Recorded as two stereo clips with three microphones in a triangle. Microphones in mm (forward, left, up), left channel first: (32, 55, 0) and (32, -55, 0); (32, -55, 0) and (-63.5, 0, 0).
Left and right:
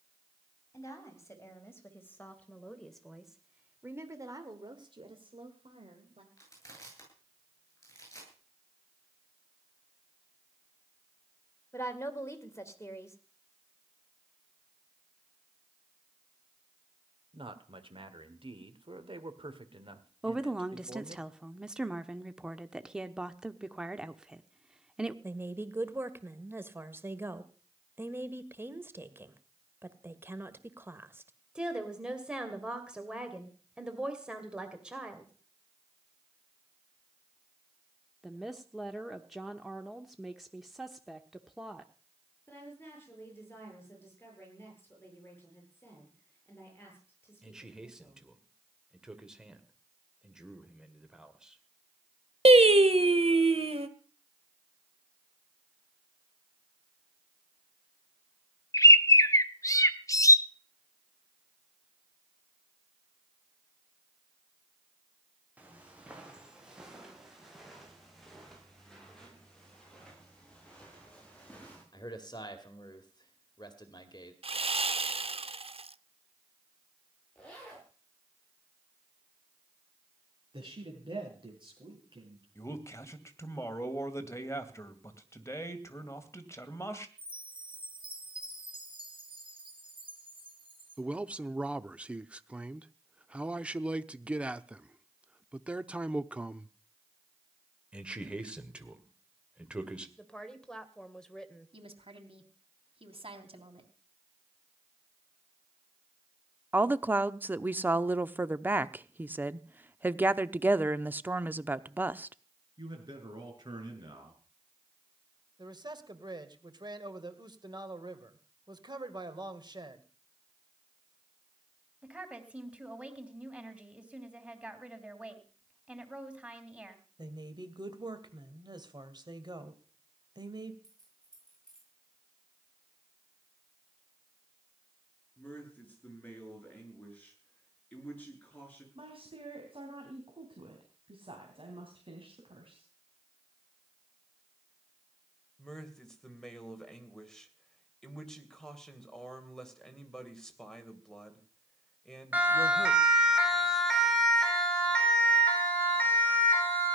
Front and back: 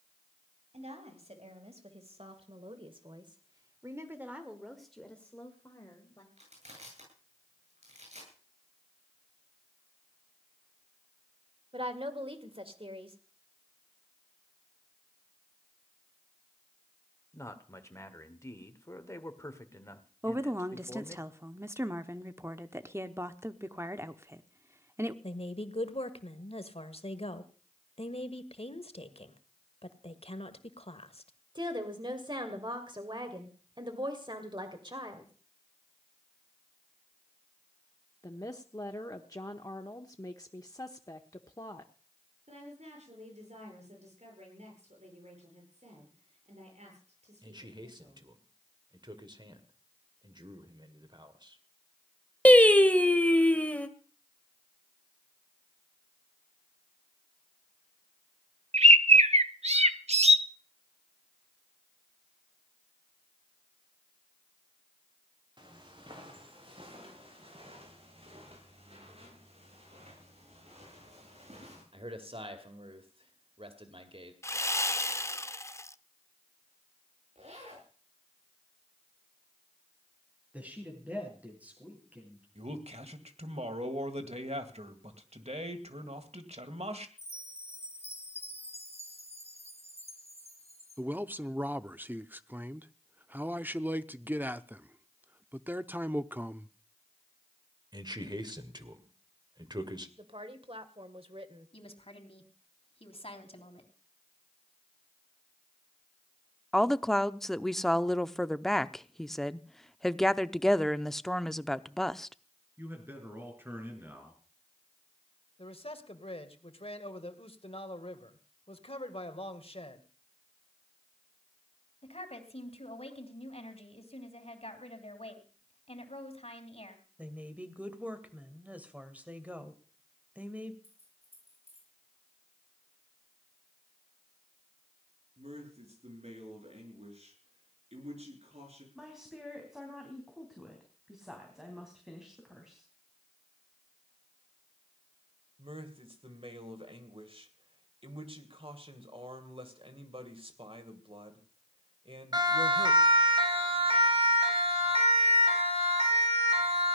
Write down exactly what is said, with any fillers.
And I, said Aramis with his soft, melodious voice, remember that I will roast you at a slow fire, like... But I have no belief in such theories. Not much matter indeed, for they were perfect enough. Over the long-distance telephone, Mister Marvin reported that he had bought the required outfit, and it... They may be good workmen as far as they go. They may be painstaking, but they cannot be classed. Still there was no sound of ox or wagon, and the voice sounded like a child. The missed letter of John Arnold's makes me suspect a plot. But I was naturally desirous of discovering next what Lady Rachel had said, and I asked to speak. And she hastened to him, and took his hand, and drew him into the palace. I heard a sigh from Ruth, rested my gaze. The sheeted bed did squeak, and... You'll catch it tomorrow or the day after, but today turn off to Chattermash. The whelps and robbers, he exclaimed. How I should like to get at them. But their time will come. And she hastened to him, and took his... The party platform was written. You must pardon me. He was silent a moment. All the clouds that we saw a little further back, he said, have gathered together and the storm is about to bust. You had better all turn in now. The Reseska Bridge, which ran over the Oostanala River, was covered by a long shed. The carpet seemed to awaken to new energy as soon as it had got rid of their weight, and it rose high in the air. They may be good workmen as far as they go. They may... Mirth is the male of anguish, in which you caution... My spirits are not equal to it. Besides, I must finish the purse. Mirth is the male of anguish, in which he cautions arm lest anybody spy the blood, and you're hurt.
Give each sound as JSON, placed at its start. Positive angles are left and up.
{"t": 0.7, "sound": "a woman speaking", "azimuth_deg": 150, "distance_m": 4.0}
{"t": 6.4, "sound": "crushing", "azimuth_deg": 150, "distance_m": 9.5}
{"t": 11.7, "sound": "a woman speaking", "azimuth_deg": 150, "distance_m": 2.0}
{"t": 17.3, "sound": "a man speaking", "azimuth_deg": -85, "distance_m": 2.0}
{"t": 20.2, "sound": "a woman speaking", "azimuth_deg": -165, "distance_m": 0.9}
{"t": 25.2, "sound": "a woman speaking", "azimuth_deg": -25, "distance_m": 1.5}
{"t": 31.6, "sound": "a woman speaking", "azimuth_deg": -170, "distance_m": 2.0}
{"t": 38.2, "sound": "a woman speaking", "azimuth_deg": -5, "distance_m": 1.0}
{"t": 42.5, "sound": "a woman speaking", "azimuth_deg": 160, "distance_m": 9.5}
{"t": 47.4, "sound": "a man speaking", "azimuth_deg": -175, "distance_m": 2.0}
{"t": 52.5, "sound": "singing", "azimuth_deg": -110, "distance_m": 1.4}
{"t": 58.7, "sound": "a bird", "azimuth_deg": 150, "distance_m": 0.9}
{"t": 65.6, "sound": "footsteps", "azimuth_deg": -165, "distance_m": 5.0}
{"t": 71.9, "sound": "a man speaking", "azimuth_deg": 130, "distance_m": 2.0}
{"t": 74.4, "sound": "sawing", "azimuth_deg": -90, "distance_m": 0.5}
{"t": 77.3, "sound": "a zipper", "azimuth_deg": 170, "distance_m": 9.5}
{"t": 80.5, "sound": "a man speaking", "azimuth_deg": -135, "distance_m": 9.5}
{"t": 82.5, "sound": "a man speaking", "azimuth_deg": 150, "distance_m": 2.0}
{"t": 87.2, "sound": "a chime", "azimuth_deg": -50, "distance_m": 2.5}
{"t": 91.0, "sound": "a man speaking", "azimuth_deg": -155, "distance_m": 0.7}
{"t": 97.9, "sound": "a man speaking", "azimuth_deg": -170, "distance_m": 2.0}
{"t": 100.2, "sound": "a woman speaking", "azimuth_deg": 175, "distance_m": 2.0}
{"t": 101.7, "sound": "a woman speaking", "azimuth_deg": -60, "distance_m": 3.0}
{"t": 106.7, "sound": "a woman speaking", "azimuth_deg": -110, "distance_m": 0.6}
{"t": 112.8, "sound": "a man speaking", "azimuth_deg": -140, "distance_m": 6.0}
{"t": 115.6, "sound": "a man speaking", "azimuth_deg": -45, "distance_m": 2.0}
{"t": 122.0, "sound": "a woman speaking", "azimuth_deg": -10, "distance_m": 3.0}
{"t": 127.2, "sound": "a woman speaking", "azimuth_deg": -135, "distance_m": 2.5}
{"t": 130.8, "sound": "keys jangling", "azimuth_deg": 175, "distance_m": 8.0}
{"t": 135.4, "sound": "a man speaking", "azimuth_deg": 165, "distance_m": 8.0}
{"t": 138.9, "sound": "a woman speaking", "azimuth_deg": -125, "distance_m": 3.5}
{"t": 145.6, "sound": "a man speaking", "azimuth_deg": 175, "distance_m": 2.5}
{"t": 152.3, "sound": "a siren", "azimuth_deg": -165, "distance_m": 3.0}